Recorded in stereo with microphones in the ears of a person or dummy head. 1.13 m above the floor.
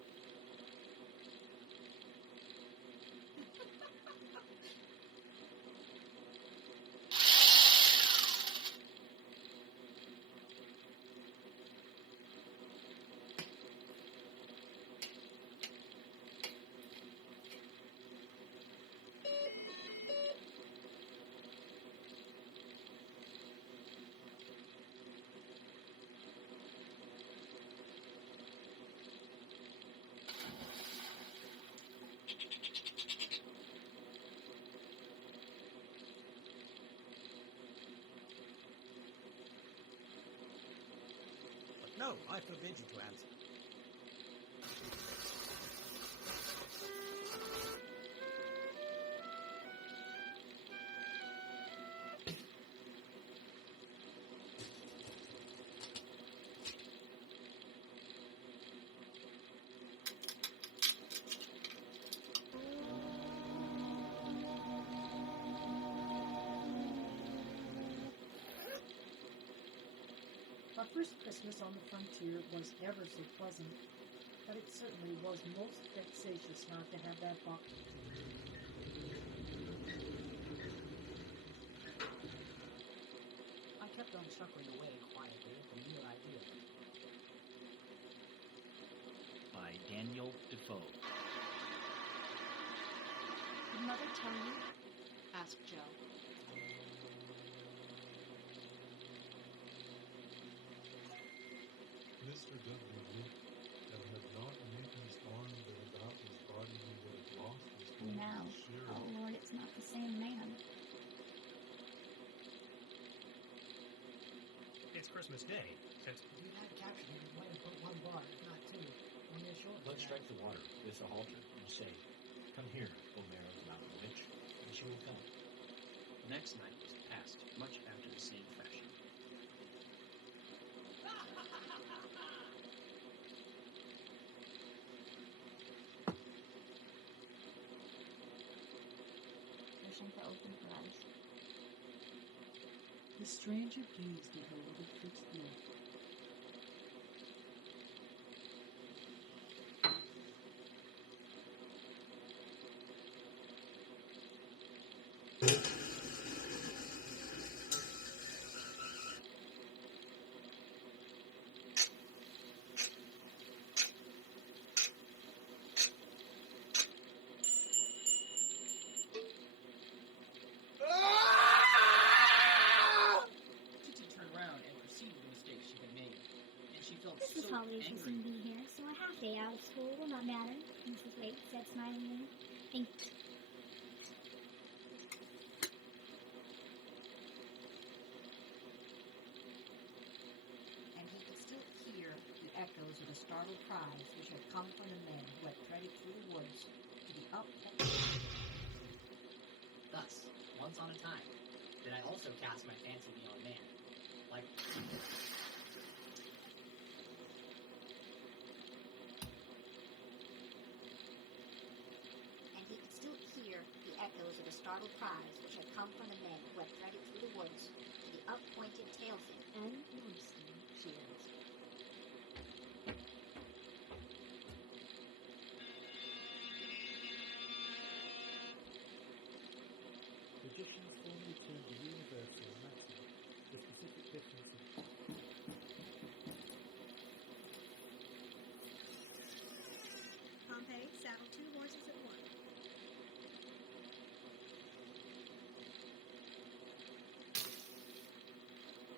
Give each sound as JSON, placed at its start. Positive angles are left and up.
{"t": 3.4, "sound": "a giggle", "side_deg": -55, "distance_m": 1.5}
{"t": 7.1, "sound": "sawing", "side_deg": -30, "distance_m": 0.7}
{"t": 13.4, "sound": "chopping", "side_deg": -50, "distance_m": 1.1}
{"t": 19.2, "sound": "a doorbell", "side_deg": 45, "distance_m": 1.1}
{"t": 30.3, "sound": "a splash", "side_deg": -35, "distance_m": 1.2}
{"t": 32.3, "sound": "a bird", "side_deg": 35, "distance_m": 0.8}
{"t": 41.8, "sound": "a man speaking", "side_deg": -20, "distance_m": 0.6}
{"t": 44.6, "sound": "crumpling", "side_deg": -65, "distance_m": 1.7}
{"t": 46.8, "sound": "a flute", "side_deg": -50, "distance_m": 0.6}
{"t": 52.3, "sound": "a snare drum", "side_deg": -15, "distance_m": 1.1}
{"t": 54.6, "sound": "crumpling", "side_deg": 30, "distance_m": 0.9}
{"t": 60.0, "sound": "a crack", "side_deg": -90, "distance_m": 1.4}
{"t": 62.5, "sound": "singing", "side_deg": -75, "distance_m": 1.9}
{"t": 68.2, "sound": "a zipper", "side_deg": -10, "distance_m": 1.1}
{"t": 70.8, "sound": "a woman speaking", "side_deg": -35, "distance_m": 1.1}
{"t": 77.7, "sound": "a sliding door", "side_deg": 50, "distance_m": 0.8}
{"t": 83.8, "sound": "a man speaking", "side_deg": -85, "distance_m": 0.6}
{"t": 89.5, "sound": "a man speaking", "side_deg": -10, "distance_m": 0.6}
{"t": 91.0, "sound": "boiling", "side_deg": -65, "distance_m": 1.6}
{"t": 93.7, "sound": "a woman speaking", "side_deg": -5, "distance_m": 0.8}
{"t": 96.4, "sound": "a microwave", "side_deg": -40, "distance_m": 1.4}
{"t": 102.2, "sound": "a man speaking", "side_deg": -45, "distance_m": 1.1}
{"t": 108.0, "sound": "a woman speaking", "side_deg": -30, "distance_m": 1.5}
{"t": 114.9, "sound": "a man speaking", "side_deg": 70, "distance_m": 0.8}
{"t": 116.3, "sound": "a man speaking", "side_deg": -80, "distance_m": 2.0}
{"t": 119.8, "sound": "a man speaking", "side_deg": -45, "distance_m": 1.5}
{"t": 126.2, "sound": "a man speaking", "side_deg": -65, "distance_m": 1.5}
{"t": 131.0, "sound": "laughter", "side_deg": -70, "distance_m": 1.4}
{"t": 136.1, "sound": "a thud", "side_deg": -15, "distance_m": 0.6}
{"t": 139.8, "sound": "a woman speaking", "side_deg": -30, "distance_m": 1.5}
{"t": 143.2, "sound": "a woman speaking", "side_deg": -65, "distance_m": 1.6}
{"t": 149.8, "sound": "a piano", "side_deg": -60, "distance_m": 1.2}
{"t": 155.4, "sound": "a drill", "side_deg": 40, "distance_m": 0.7}
{"t": 161.8, "sound": "ticking", "side_deg": -25, "distance_m": 1.4}
{"t": 167.4, "sound": "a bell", "side_deg": -40, "distance_m": 1.1}
{"t": 169.1, "sound": "a cowbell", "side_deg": -60, "distance_m": 1.5}
{"t": 170.8, "sound": "a scream", "side_deg": -50, "distance_m": 1.2}
{"t": 173.8, "sound": "a man speaking", "side_deg": -65, "distance_m": 1.7}
{"t": 177.2, "sound": "a woman speaking", "side_deg": -40, "distance_m": 0.7}
{"t": 183.0, "sound": "ticking", "side_deg": 20, "distance_m": 0.8}
{"t": 185.1, "sound": "a camera shutter", "side_deg": 45, "distance_m": 1.0}
{"t": 190.9, "sound": "a woman speaking", "side_deg": 55, "distance_m": 0.8}
{"t": 197.8, "sound": "an explosion", "side_deg": -70, "distance_m": 1.7}
{"t": 199.9, "sound": "a man speaking", "side_deg": -60, "distance_m": 1.6}
{"t": 204.6, "sound": "a splash", "side_deg": -25, "distance_m": 1.7}
{"t": 209.2, "sound": "a thud", "side_deg": -65, "distance_m": 1.8}
{"t": 212.5, "sound": "a woman speaking", "side_deg": -75, "distance_m": 1.5}
{"t": 219.5, "sound": "a woman speaking", "side_deg": -30, "distance_m": 1.2}
{"t": 222.3, "sound": "footsteps", "side_deg": -10, "distance_m": 1.3}
{"t": 225.6, "sound": "a violin", "side_deg": 30, "distance_m": 0.9}
{"t": 228.6, "sound": "a sliding door", "side_deg": 60, "distance_m": 0.5}
{"t": 230.4, "sound": "a man speaking", "side_deg": 10, "distance_m": 0.6}
{"t": 234.8, "sound": "knocking", "side_deg": 10, "distance_m": 0.9}
{"t": 240.5, "sound": "a woman speaking", "side_deg": 60, "distance_m": 0.5}
{"t": 247.3, "sound": "dishes clattering", "side_deg": -65, "distance_m": 0.7}